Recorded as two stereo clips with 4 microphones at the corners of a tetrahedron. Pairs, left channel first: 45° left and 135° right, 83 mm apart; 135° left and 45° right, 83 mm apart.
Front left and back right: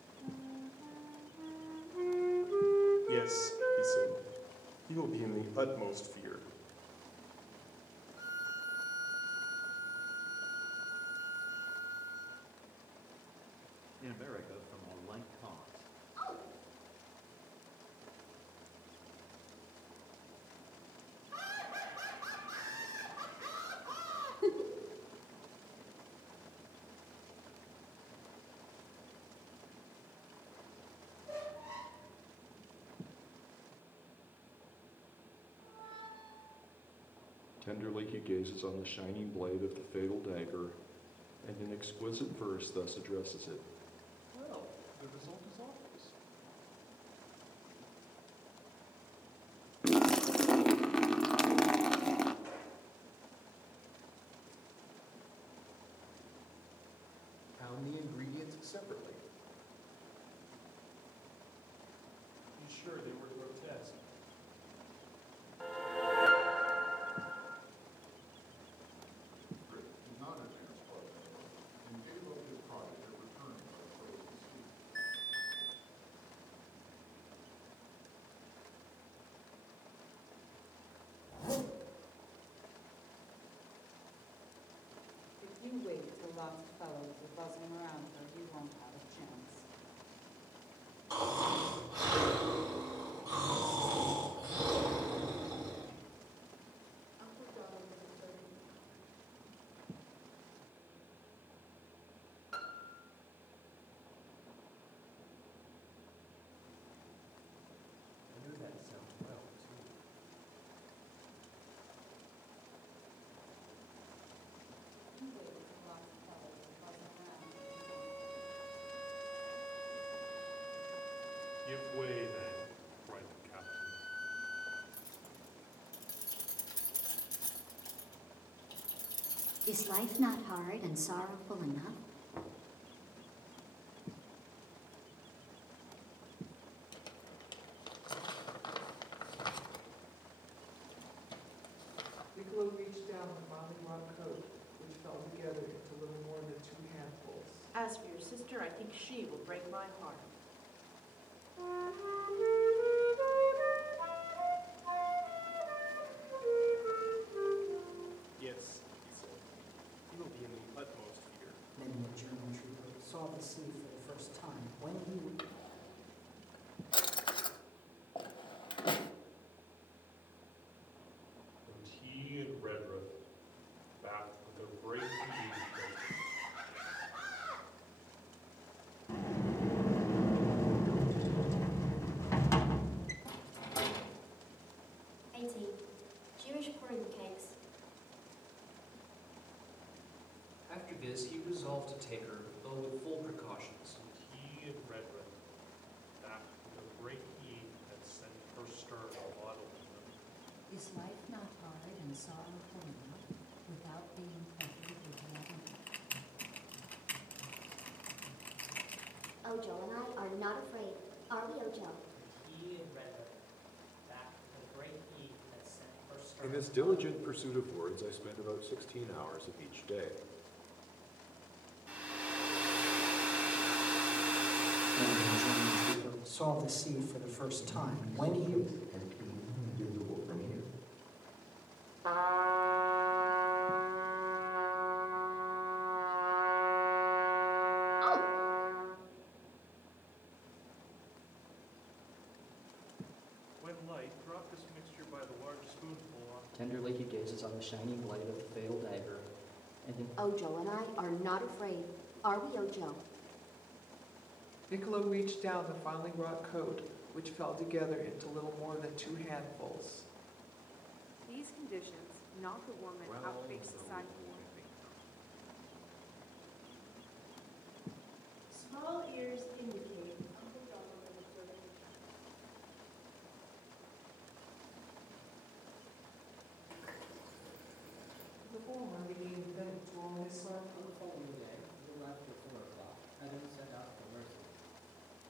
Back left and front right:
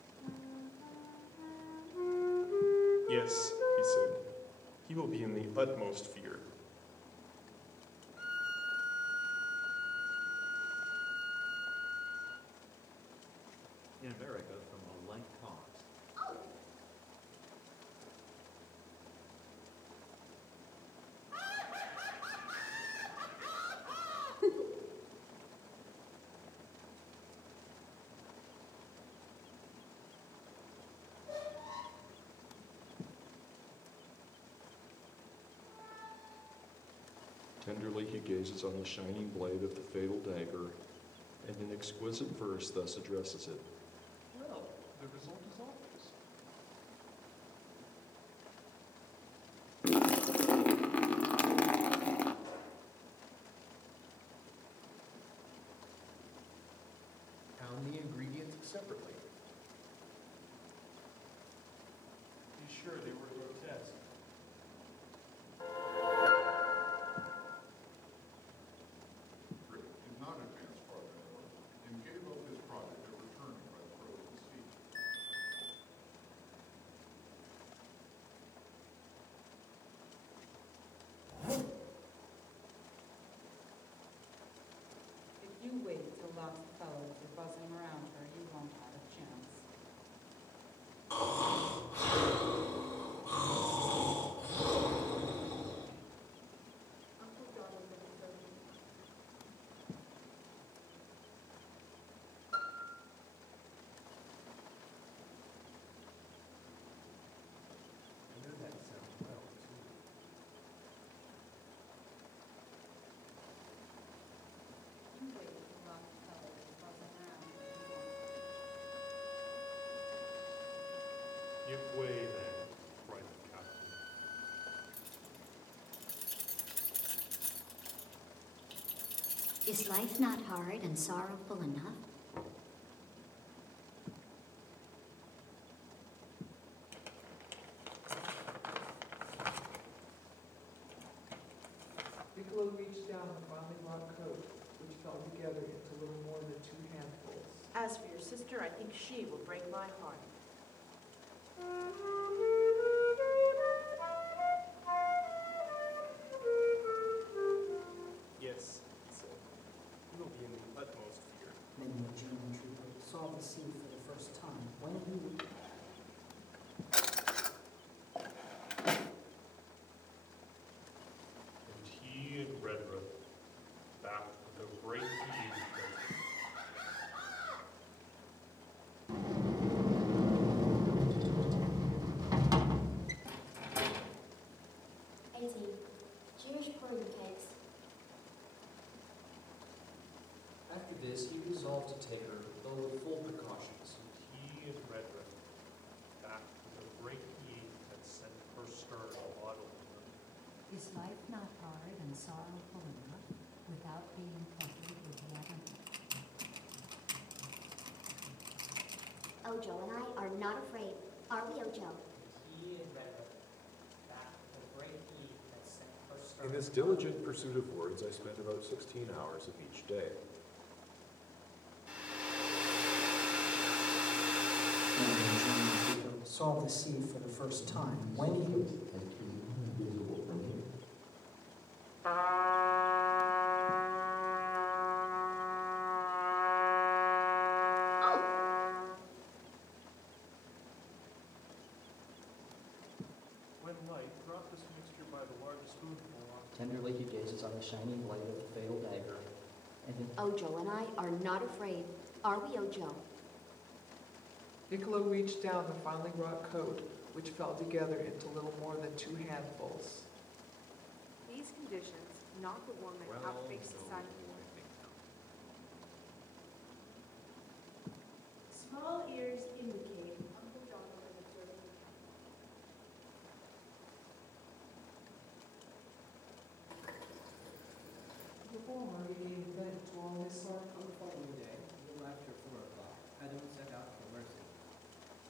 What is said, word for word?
Yes, he said, he will be in the utmost fear. In America, from a light cause. Tenderly he gazes on the shining blade of the fatal dagger, and in exquisite verse thus addresses it. Well, the result is obvious. Pound the ingredients separately. Be sure they were grotesque. You wait till lots of fellows are buzzing around her, you won't have a chance. I knew that sounds well, too. You wait till lots of fellows are buzzing around her, you won't. Give way, then, cried the captain. Is life not hard and sorrowful enough? Piccolo reached down the finely wrought coat, which fell together into little more than two handfuls. As for your sister, I think she will break my heart. Yes, he said, he will be in the utmost fear. Many a German trooper saw the sea for the first time when he... And he and Redruth backed with a great heave. eighteen. Jewish pudding cakes. After this, he resolved to take her, though with full precautions. And he and Redruth backed with a great heave that sent her stern waddling. Is life not hard and sorrowful enough without being pleasant with water? Ojo and I are not afraid, are we, Ojo? He and Redruth backed with a great heave that sent her stern. In this diligent pursuit of words, I spent about sixteen hours of each day. Saw the sea for the first time when he was invisible from here. When light, drop this mixture by the large spoonful on. Tenderly he gazes on the shining blade of the fatal dagger, and in Ojo and I are not afraid, are we, Ojo? Piccolo reached down the finely wrought coat, which fell together into little more than two handfuls. These conditions, not the woman well, how big society was. Small ears indicate Uncle Donald is observing the The former regained vent to all his sorrow. On the following day, a little after four o'clock, Adam set out for Mercy.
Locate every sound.
0.2 s a flute: 150° left, 0.7 m
3.1 s a man speaking: 30° left, 1.0 m
8.2 s a violin: 125° right, 0.7 m
14.0 s a man speaking: 165° right, 0.8 m
16.2 s a woman speaking: 5° right, 1.8 m
21.3 s laughter: 100° right, 2 m
24.4 s a giggle: 100° right, 0.9 m
31.2 s a squeak: 170° left, 5 m
35.6 s a squeak: 135° right, 5 m
37.6 s a man speaking: 30° left, 0.8 m
44.3 s a woman speaking: 120° right, 1.9 m
49.8 s a splash: 115° left, 0.5 m
52.4 s a gunshot: 160° left, 3.5 m
57.6 s a man speaking: 70° left, 1.4 m
62.6 s a man speaking: 155° right, 3 m
65.6 s a whoosh: 135° left, 0.7 m
69.7 s a man speaking: 125° right, 4 m
75.0 s an alarm: 135° left, 3.5 m
81.3 s a zipper: 15° left, 1.5 m
85.4 s a woman speaking: 10° left, 1.6 m
91.1 s snoring: 170° right, 3.5 m
97.2 s a woman speaking: 165° right, 4 m
102.5 s a piano: 135° left, 2.0 m
108.3 s a man speaking: 110° right, 3 m
114.9 s a woman speaking: 125° right, 4 m
117.4 s a violin: 135° left, 2.5 m
121.7 s a man speaking: 115° left, 1.2 m
123.6 s a violin: 125° left, 1.7 m
124.9 s keys jangling: 45° left, 1.1 m
129.7 s a woman speaking: 130° right, 0.9 m
132.3 s knocking: 150° right, 0.7 m
136.9 s crumpling: 15° left, 0.6 m
142.3 s a woman speaking: 175° right, 1.7 m
147.7 s a woman speaking: 80° right, 1.6 m
151.6 s a flute: 175° right, 1.1 m
158.4 s a man speaking: 100° left, 0.9 m
161.8 s a man speaking: 175° left, 3.5 m
165.4 s a drawer: 55° left, 0.5 m
171.7 s a man speaking: 145° right, 2 m
174.9 s laughter: 155° left, 1.7 m
179.1 s a sliding door: 5° right, 0.6 m
183.2 s a rattle: 10° left, 1.4 m
185.3 s a woman speaking: 135° left, 4 m
190.7 s a man speaking: 135° left, 3.5 m
194.0 s a man speaking: 60° right, 1.7 m
199.1 s a splash: 170° left, 3.5 m
200.7 s a woman speaking: 5° left, 1.9 m
204.6 s typing on a keyboard: 25° right, 0.5 m
209.4 s a woman speaking: 140° right, 2.5 m
212.2 s a man speaking: 175° left, 4 m
216.4 s a man speaking: 100° left, 0.9 m
221.9 s a hair dryer: 90° right, 0.9 m
224.9 s a man speaking: 135° left, 2.5 m
227.6 s a man speaking: 145° left, 5 m
232.0 s a trumpet: 165° right, 0.7 m
238.0 s a woman speaking: 60° right, 0.7 m
243.6 s a man speaking: 150° left, 1.9 m
246.5 s a man speaking: 50° right, 1.2 m
250.2 s a woman speaking: 30° left, 0.9 m
254.7 s a woman speaking: 85° left, 1.2 m
261.3 s a woman speaking: 90° left, 0.8 m
263.0 s a man speaking: 140° right, 0.8 m
268.5 s a woman speaking: 165° right, 5 m
270.3 s a woman speaking: 175° right, 3 m
276.7 s a running tap: 170° left, 2.0 m
278.4 s a woman speaking: 170° left, 3.5 m
280.7 s a man speaking: 110° right, 4 m